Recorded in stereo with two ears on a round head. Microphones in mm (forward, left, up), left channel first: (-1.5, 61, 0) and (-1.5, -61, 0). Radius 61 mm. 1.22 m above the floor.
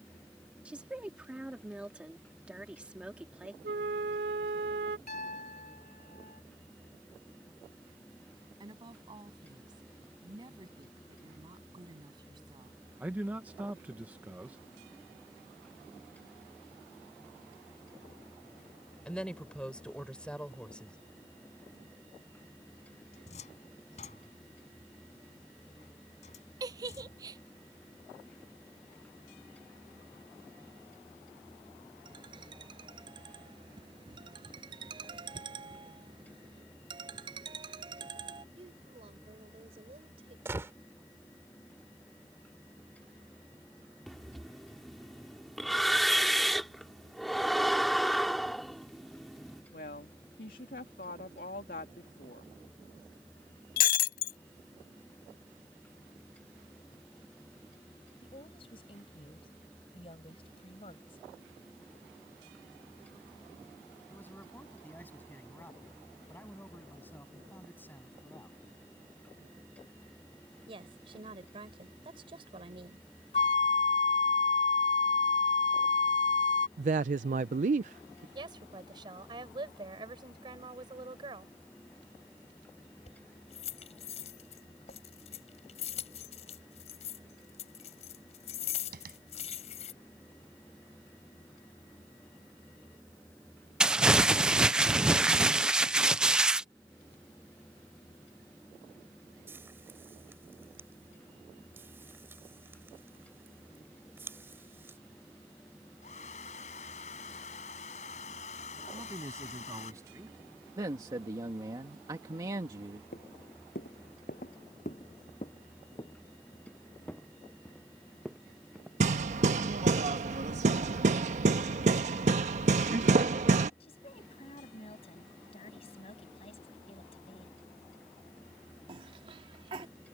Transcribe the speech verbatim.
She's very proud of Milton. Dirty, smoky place. And above all things, never think that you're not good enough yourself. I do not stop to discuss. And then he proposed to order saddle horses. Should have thought of all that before. The oldest was eight years, the youngest three months. There was a report that the ice was getting rough, but I went over it myself and found it sound throughout. Yes, she nodded brightly. That's just what I mean. That is my belief. Yes, replied Deshelle. I have lived there ever since Grandma was a little girl. Happiness isn't always free. Then, said the young man, I command you. She's very proud of Milton. Dirty, smoky place is a feel it to be.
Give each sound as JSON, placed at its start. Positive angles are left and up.
{"t": 0.7, "sound": "a woman speaking", "side_deg": -10}
{"t": 3.6, "sound": "a flute", "side_deg": -85}
{"t": 5.1, "sound": "a piano", "side_deg": 60}
{"t": 8.6, "sound": "a woman speaking", "side_deg": -30}
{"t": 13.0, "sound": "a man speaking", "side_deg": -10}
{"t": 19.1, "sound": "a woman speaking", "side_deg": 5}
{"t": 23.1, "sound": "a cupboard door", "side_deg": 50}
{"t": 26.6, "sound": "a giggle", "side_deg": -25}
{"t": 32.0, "sound": "a ringtone", "side_deg": -35}
{"t": 38.5, "sound": "a woman speaking", "side_deg": -45}
{"t": 40.5, "sound": "a gunshot", "side_deg": -20}
{"t": 44.1, "sound": "breathing", "side_deg": 0}
{"t": 49.7, "sound": "a woman speaking", "side_deg": 70}
{"t": 53.8, "sound": "breaking glass", "side_deg": 75}
{"t": 58.2, "sound": "a woman speaking", "side_deg": 40}
{"t": 64.1, "sound": "a man speaking", "side_deg": 15}
{"t": 70.7, "sound": "a woman speaking", "side_deg": -40}
{"t": 73.3, "sound": "a flute", "side_deg": 55}
{"t": 76.8, "sound": "a woman speaking", "side_deg": -55}
{"t": 78.3, "sound": "a woman speaking", "side_deg": -35}
{"t": 83.1, "sound": "keys jangling", "side_deg": 50}
{"t": 88.9, "sound": "tapping", "side_deg": -80}
{"t": 93.8, "sound": "crumpling", "side_deg": -5}
{"t": 99.5, "sound": "frying", "side_deg": -20}
{"t": 106.0, "sound": "a hair dryer", "side_deg": 55}
{"t": 108.9, "sound": "a man speaking", "side_deg": -25}
{"t": 110.8, "sound": "a man speaking", "side_deg": -25}
{"t": 113.1, "sound": "footsteps", "side_deg": 75}
{"t": 119.0, "sound": "hammering", "side_deg": -55}
{"t": 123.8, "sound": "a woman speaking", "side_deg": 45}
{"t": 128.9, "sound": "a cough", "side_deg": -40}